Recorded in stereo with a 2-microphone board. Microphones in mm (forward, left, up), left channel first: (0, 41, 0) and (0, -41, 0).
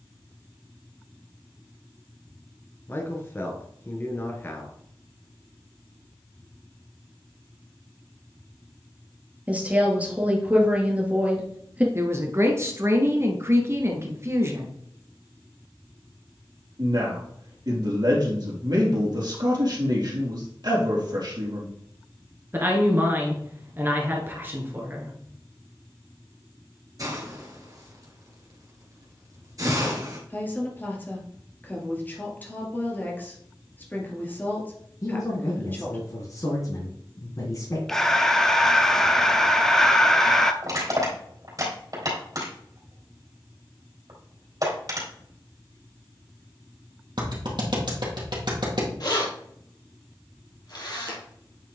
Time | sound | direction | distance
2.9 | a man speaking | 25° left (ahead or behind) | 1.5 m
9.5 | a woman speaking | 15° right (ahead or behind) | 2.0 m
11.9 | a woman speaking | 30° right (ahead or behind) | 1.3 m
16.8 | a man speaking | 55° right (ahead or behind) | 3 m
22.5 | a woman speaking | 25° right (ahead or behind) | 1.8 m
27.0 | a hiss | 45° right (ahead or behind) | 2 m
30.3 | a woman speaking | 20° left (ahead or behind) | 1.9 m
35.0 | a man speaking | 45° left (ahead or behind) | 4 m
37.9 | breathing | 5° left (ahead or behind) | 0.7 m
40.6 | crushing | 45° right (ahead or behind) | 3.5 m
47.2 | a clap | 60° right (ahead or behind) | 2.5 m
49.0 | keys jangling | 55° left (ahead or behind) | 2 m